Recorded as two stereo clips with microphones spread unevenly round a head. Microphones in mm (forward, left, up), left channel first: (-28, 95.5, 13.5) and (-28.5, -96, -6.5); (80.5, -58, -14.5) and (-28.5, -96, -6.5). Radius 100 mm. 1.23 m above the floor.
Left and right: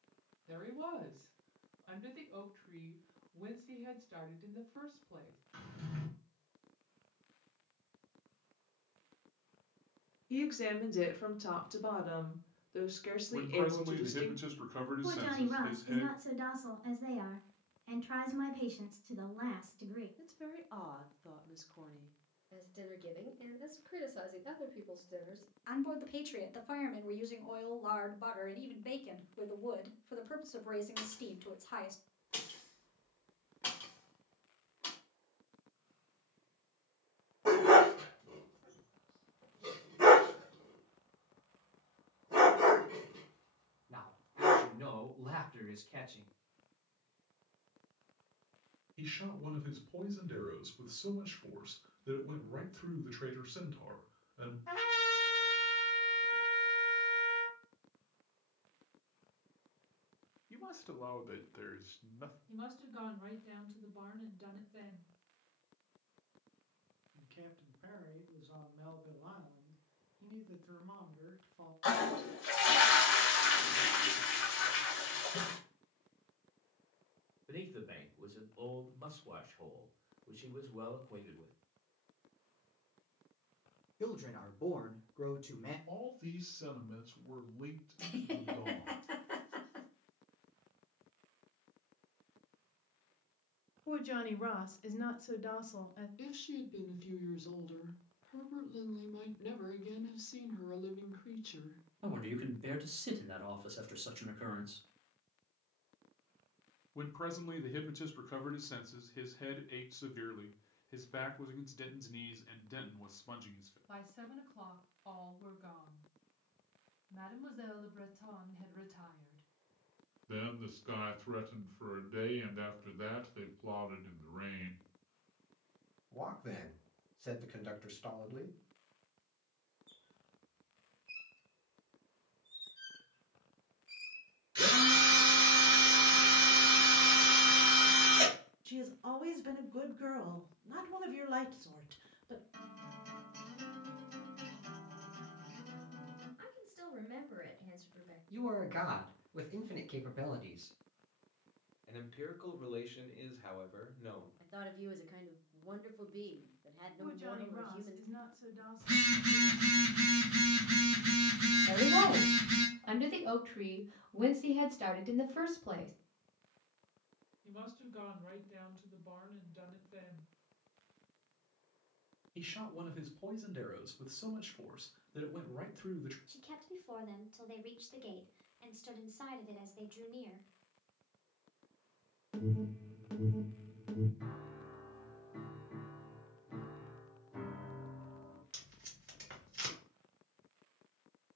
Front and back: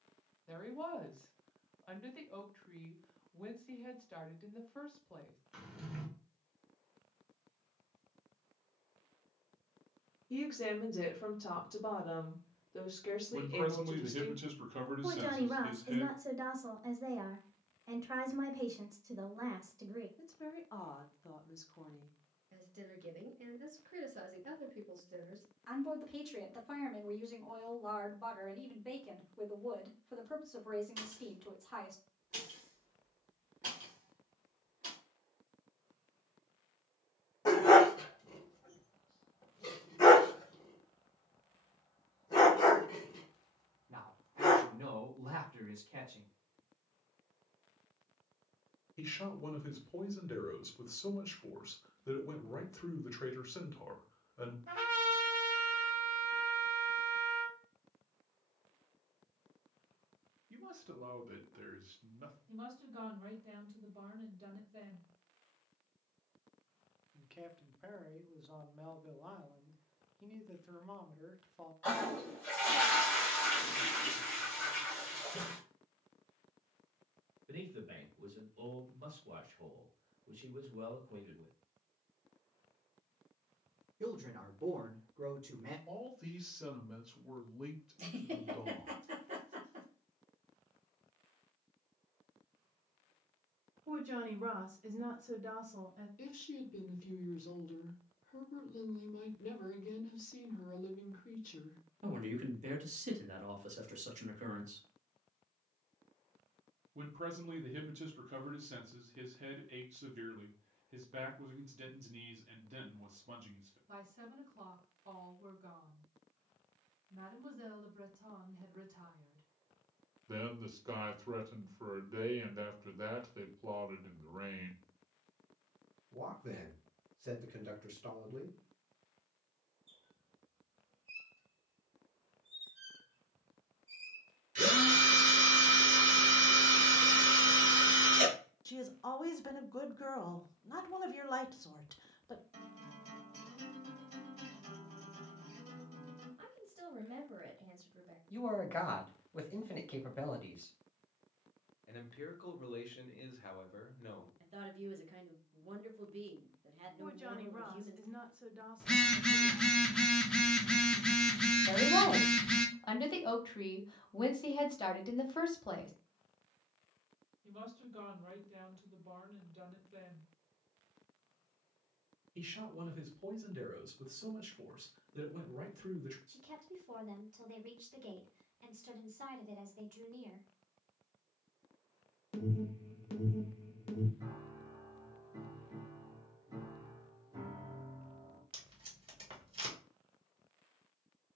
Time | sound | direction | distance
0.5 | a woman speaking | 60° right | 1.1 m
5.5 | a drawer | 80° right | 1.1 m
10.3 | a woman speaking | 60° left | 0.6 m
13.3 | a man speaking | 160° right | 0.7 m
15.0 | a woman speaking | 100° right | 1.0 m
20.2 | a woman speaking | 10° right | 0.5 m
22.5 | a woman speaking | 155° right | 0.9 m
25.7 | a woman speaking | 105° left | 0.6 m
31.0 | a pop | 175° left | 0.8 m
37.5 | a dog barking | 20° right | 1.0 m
43.9 | a man speaking | 145° right | 1.0 m
49.0 | a man speaking | 45° right | 1.0 m
54.7 | a trumpet | 165° left | 1.1 m
60.5 | a man speaking | 170° left | 0.5 m
62.5 | a woman speaking | 140° right | 1.1 m
67.1 | a man speaking | 75° right | 0.8 m
71.8 | a toilet flushing | 100° left | 0.6 m
77.5 | a man speaking | 165° right | 1.1 m
84.0 | a man speaking | 150° left | 0.6 m
85.9 | a man speaking | 75° right | 1.0 m
88.0 | a giggle | 175° left | 0.9 m
93.9 | a woman speaking | 140° left | 0.6 m
96.2 | a woman speaking | 50° left | 0.6 m
102.0 | a man speaking | 150° right | 0.9 m
107.0 | a man speaking | 165° left | 0.5 m
113.9 | a woman speaking | 175° right | 1.3 m
120.3 | a man speaking | 100° right | 1.0 m
126.1 | a man speaking | 175° left | 1.3 m
129.9 | a squeak | 130° right | 1.5 m
134.6 | a drill | 155° right | 1.2 m
138.7 | a woman speaking | 40° right | 0.7 m
142.5 | a guitar | 140° right | 1.4 m
146.4 | a woman speaking | 130° right | 1.6 m
148.3 | a man speaking | 55° right | 1.1 m
151.9 | a man speaking | 30° left | 0.6 m
154.4 | a woman speaking | 150° right | 0.6 m
157.0 | a woman speaking | 80° right | 0.9 m
158.8 | a phone buzzing | 65° right | 0.8 m
161.7 | a woman speaking | 30° right | 0.9 m
167.4 | a woman speaking | 135° right | 1.3 m
172.3 | a man speaking | 175° right | 1.2 m
176.3 | a woman speaking | 170° right | 1.0 m
182.3 | an alarm | straight ahead | 0.6 m
184.2 | a piano | 155° right | 0.5 m
188.5 | tape being pulled | 125° right | 1.5 m